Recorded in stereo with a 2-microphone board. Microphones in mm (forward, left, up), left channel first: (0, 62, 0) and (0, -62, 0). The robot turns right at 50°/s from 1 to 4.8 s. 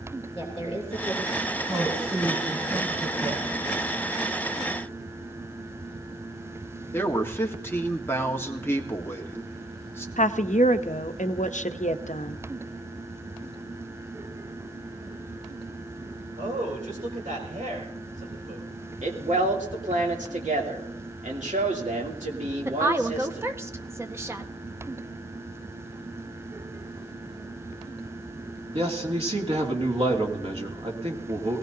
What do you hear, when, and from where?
0.3 s a woman speaking: 50° left (ahead or behind), 3 m; by 1.4 s 70° left (ahead or behind), 3 m
1.7 s a woman speaking: 150° left, 4.5 m; by 3.5 s 120° right, 4.5 m
6.9 s a man speaking: 20° left (ahead or behind), 1.5 m
10.2 s a woman speaking: 75° left (ahead or behind), 0.8 m
16.4 s a man speaking: 90° right, 4 m
19.0 s a man speaking: 75° right (ahead or behind), 3 m
22.6 s a woman speaking: 20° right (ahead or behind), 1.0 m
28.7 s a man speaking: 55° right (ahead or behind), 2.5 m